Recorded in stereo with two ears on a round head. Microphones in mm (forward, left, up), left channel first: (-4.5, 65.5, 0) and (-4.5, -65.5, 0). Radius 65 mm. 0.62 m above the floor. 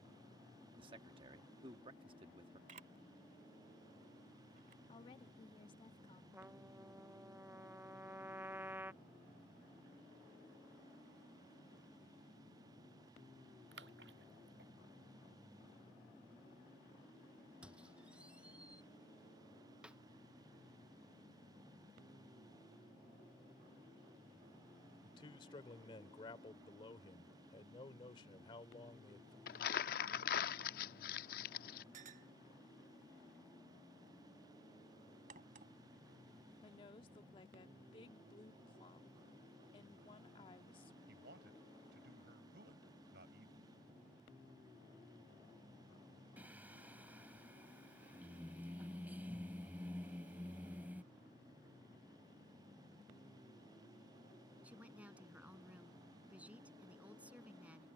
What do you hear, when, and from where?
0.8 s a man speaking: 35° right (ahead or behind)
2.7 s a camera shutter: 55° right (ahead or behind)
4.9 s a woman speaking: 30° left (ahead or behind)
6.3 s a trumpet: 10° right (ahead or behind)
13.7 s a splash: 80° right
17.6 s a squeak: 5° right (ahead or behind)
19.8 s a snare drum: 5° right (ahead or behind)
25.0 s a man speaking: 30° left (ahead or behind)
29.5 s crumpling: 65° left (ahead or behind)
31.9 s a clink: 50° right (ahead or behind)
35.3 s a crack: 50° right (ahead or behind)
36.6 s a woman speaking: 35° left (ahead or behind)
41.1 s a man speaking: 75° right (ahead or behind)
46.4 s singing: 10° right (ahead or behind)
54.6 s a woman speaking: 10° right (ahead or behind)